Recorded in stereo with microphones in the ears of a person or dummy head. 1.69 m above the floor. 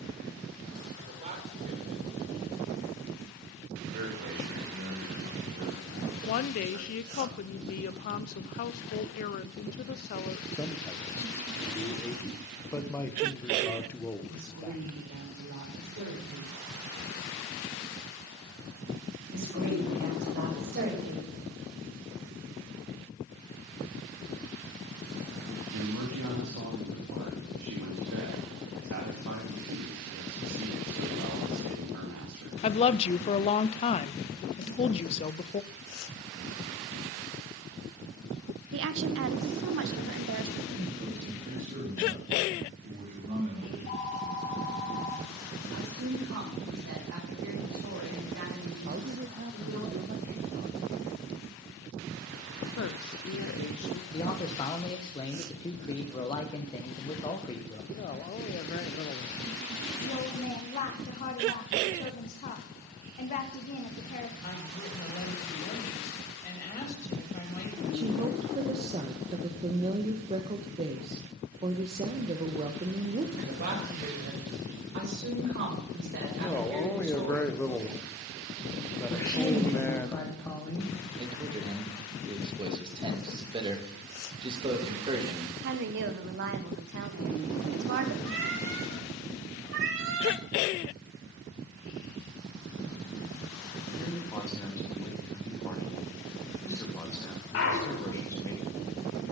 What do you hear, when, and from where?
1.0 s a man speaking: 35° right (ahead or behind), 4.5 m
3.8 s a man speaking: 45° right (ahead or behind), 7 m
6.2 s a woman speaking: 50° left (ahead or behind), 0.7 m
10.5 s a man speaking: 15° left (ahead or behind), 1.3 m
14.3 s a woman speaking: 60° right (ahead or behind), 5 m
19.3 s a woman speaking: 50° right (ahead or behind), 7.5 m
25.7 s a man speaking: 70° right (ahead or behind), 2.5 m
32.6 s a woman speaking: 35° left (ahead or behind), 0.5 m
34.6 s a snare drum: 80° left, 3.5 m
38.7 s a woman speaking: 70° right (ahead or behind), 1.0 m
40.7 s a man speaking: 40° right (ahead or behind), 4 m
43.7 s a phone ringing: 55° left (ahead or behind), 5 m
45.7 s a woman speaking: 65° right (ahead or behind), 6.5 m
48.9 s a man speaking: 40° right (ahead or behind), 0.8 m
52.8 s a woman speaking: 75° left (ahead or behind), 0.7 m
54.1 s a man speaking: 30° left (ahead or behind), 1.3 m
57.9 s a man speaking: 40° left (ahead or behind), 0.6 m
60.0 s a woman speaking: 45° left (ahead or behind), 2.5 m
64.4 s a woman speaking: 50° left (ahead or behind), 6 m
67.9 s a woman speaking: 30° right (ahead or behind), 1.1 m
73.4 s a man speaking: 45° right (ahead or behind), 6.5 m
74.9 s a woman speaking: 50° right (ahead or behind), 9 m
76.4 s a man speaking: 10° left (ahead or behind), 1.4 m
79.1 s a woman speaking: 20° left (ahead or behind), 3 m
81.2 s a man speaking: 30° right (ahead or behind), 3 m
85.6 s a woman speaking: 55° right (ahead or behind), 1.1 m
88.2 s a cat meowing: 55° right (ahead or behind), 2.5 m
94.0 s a man speaking: 20° left (ahead or behind), 3 m
97.5 s a clunk: 80° left, 6.5 m